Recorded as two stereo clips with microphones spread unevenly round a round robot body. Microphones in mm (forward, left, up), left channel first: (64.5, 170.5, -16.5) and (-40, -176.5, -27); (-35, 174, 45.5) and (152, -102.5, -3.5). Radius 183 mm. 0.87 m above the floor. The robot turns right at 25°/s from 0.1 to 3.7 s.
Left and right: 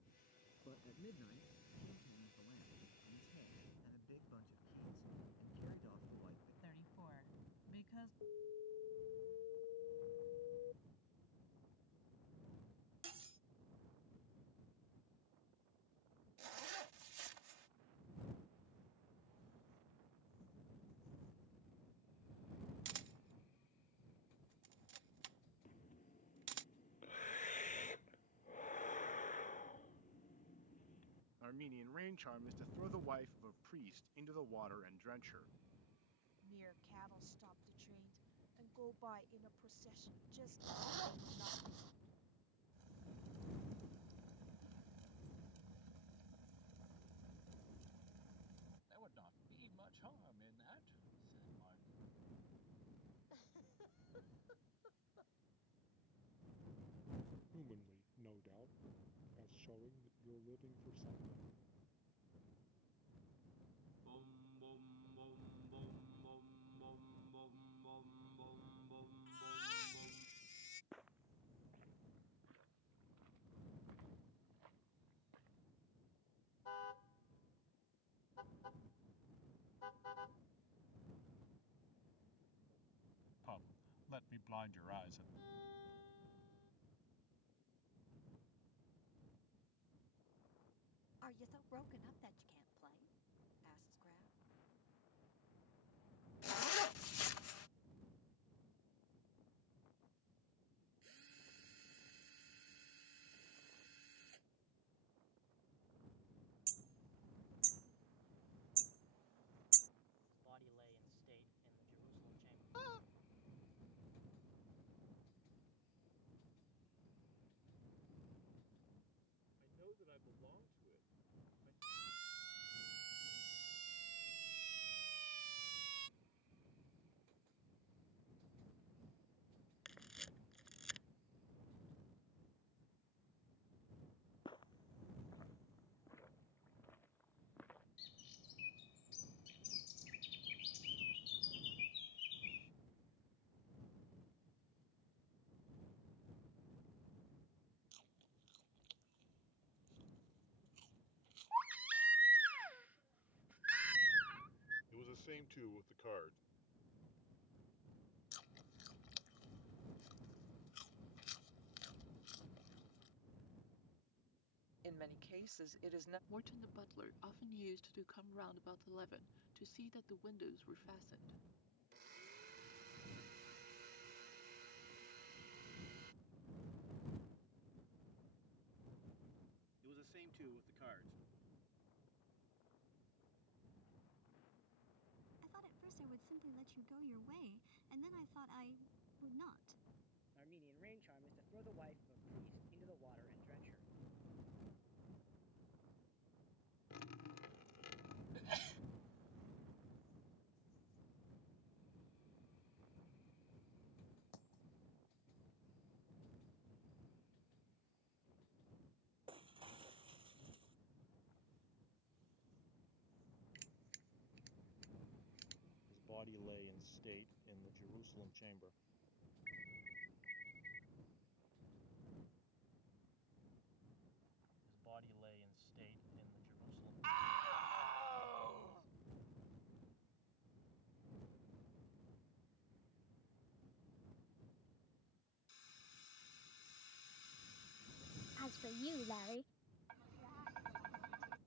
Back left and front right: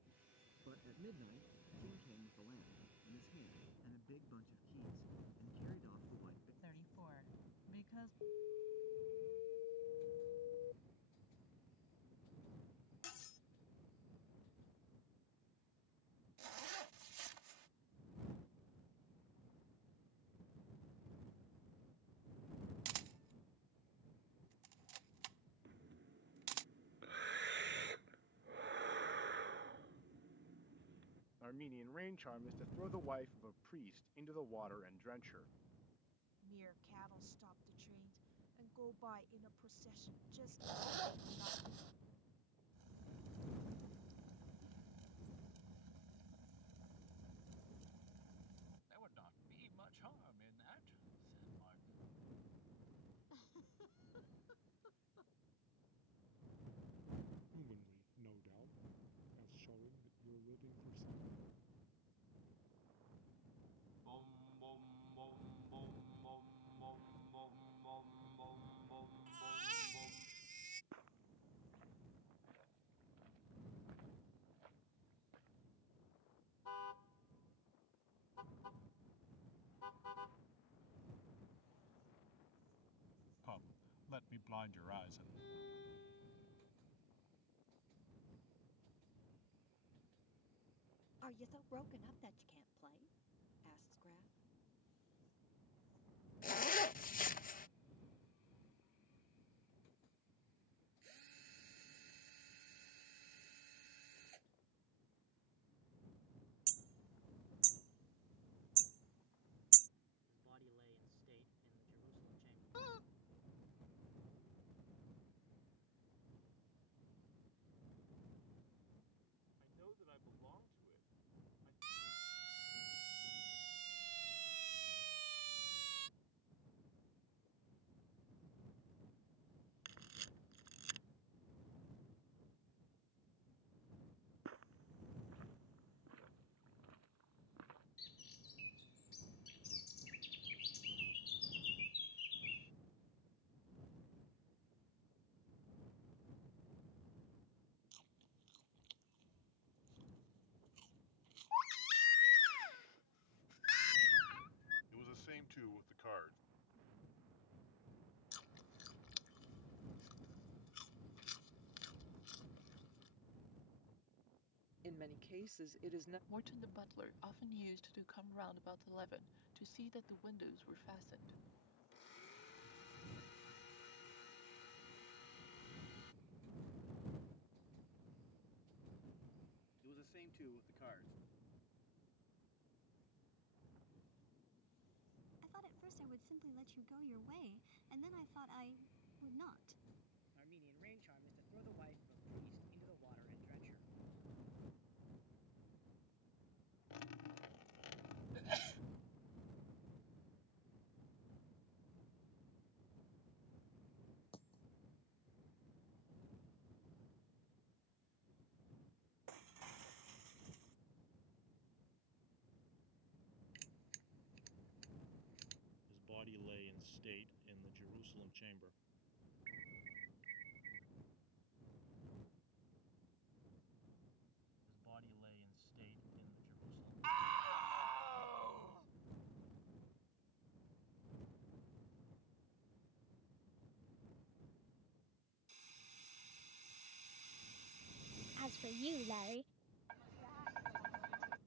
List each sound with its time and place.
0.7 s a man speaking: 5° right; by 6.5 s 75° left
6.6 s a woman speaking: 100° left
8.2 s an alarm: 110° left
13.0 s cutlery clinking: 175° left
16.4 s a zipper: 80° right
22.9 s a camera shutter: 50° right
25.6 s breathing: 5° left
31.4 s a man speaking: 145° right
36.4 s a woman speaking: 80° right
40.6 s a zipper: 70° right
42.7 s a crack: 90° right
48.9 s a man speaking: 30° right
53.3 s a giggle: 85° left
57.5 s a man speaking: 20° right
64.0 s singing: 55° right
69.3 s a baby crying: 15° left
70.9 s footsteps: 15° right; by 75.6 s 80° right
76.7 s a car horn: 90° left
83.4 s a man speaking: 100° left
85.4 s a violin: 65° left
91.2 s a woman speaking: 50° left
96.4 s a zipper: 60° left
101.0 s a drill: 50° right
106.7 s hammering: 40° right
110.3 s a man speaking: 110° right
112.7 s a squeak: 100° left
119.6 s a man speaking: 40° right
121.8 s a siren: 50° right; by 126.1 s 65° right
129.8 s a camera shutter: 15° right
134.4 s footsteps: 5° right; by 137.9 s 10° right
138.0 s a bird: 75° left
147.9 s chewing: 95° right
151.5 s a baby crying: 170° left
154.9 s a man speaking: 145° left
158.3 s chewing: 90° left
164.8 s a woman speaking: 120° right
166.3 s a woman speaking: 125° left
171.9 s a blender: 170° right
179.8 s a man speaking: 170° right
185.4 s a woman speaking: 80° right
190.3 s a man speaking: 20° right
196.9 s dripping: 125° left
198.3 s a sneeze: 70° right
204.3 s a dropped coin: 50° left
209.3 s breaking glass: 30° right
213.6 s crushing: 45° right
215.9 s a man speaking: 5° right
219.5 s an alarm: 10° right
224.7 s a man speaking: 105° right
227.0 s a scream: 85° right
235.5 s hammering: 15° left
238.4 s a woman speaking: 5° right
239.9 s tapping: 60° right